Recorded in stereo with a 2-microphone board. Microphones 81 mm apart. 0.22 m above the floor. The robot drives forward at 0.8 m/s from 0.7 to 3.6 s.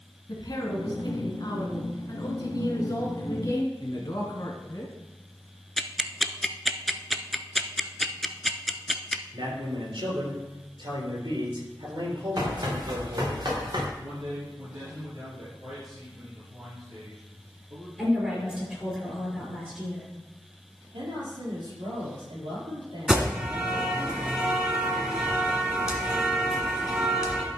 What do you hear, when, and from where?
0.3 s a woman speaking: 60° left (ahead or behind), 2.5 m; by 3.7 s 45° left (ahead or behind), 3 m
3.8 s a man speaking: 50° left (ahead or behind), 2.5 m
5.8 s ticking: 5° left (ahead or behind), 0.5 m
9.3 s a man speaking: 70° right (ahead or behind), 4 m
12.4 s running footsteps: 50° right (ahead or behind), 4 m; by 13.9 s 60° right (ahead or behind), 4 m
14.0 s a man speaking: 45° right (ahead or behind), 4 m
18.0 s a woman speaking: 15° right (ahead or behind), 4 m
20.9 s a woman speaking: 65° right (ahead or behind), 5 m
23.1 s an alarm: 5° right (ahead or behind), 2 m